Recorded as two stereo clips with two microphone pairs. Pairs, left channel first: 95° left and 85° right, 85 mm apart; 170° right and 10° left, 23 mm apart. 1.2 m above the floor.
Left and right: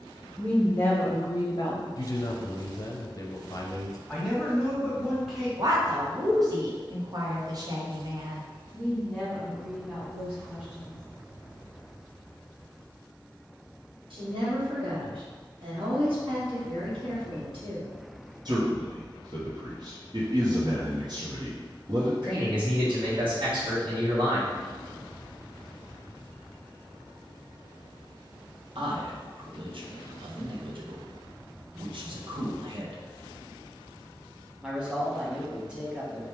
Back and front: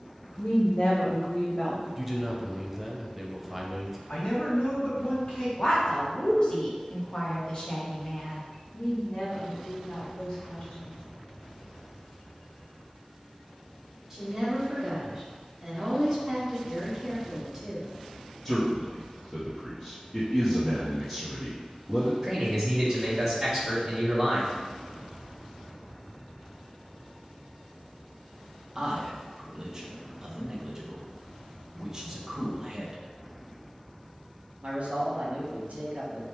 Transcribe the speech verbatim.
We never agree about. You do not believe that they will finally. I never know what one cake. What a woozy? Inquired the Shaggy Man. We never agree about those questions. She never forgot, and always packed it very carefully, too. Certainly, said the priest. It is a man in extremity. Let it... Training is needed to make us expert in either line. I have religion of the negligible, which is a cool head. My resolve I knew would take up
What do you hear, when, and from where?
0.4 s a woman speaking: 175° left, 1.4 m; by 1.9 s 120° left, 0.9 m
2.0 s a man speaking: 85° left, 0.6 m
4.1 s a man speaking: 170° right, 1.9 m
5.6 s a woman speaking: 125° right, 0.9 m
8.7 s a woman speaking: 175° right, 1.9 m
14.1 s a woman speaking: 70° right, 1.4 m
18.4 s a man speaking: 105° right, 0.8 m
22.2 s a man speaking: 75° right, 1.2 m
28.8 s a man speaking: 65° right, 0.8 m
34.6 s a man speaking: 5° right, 1.0 m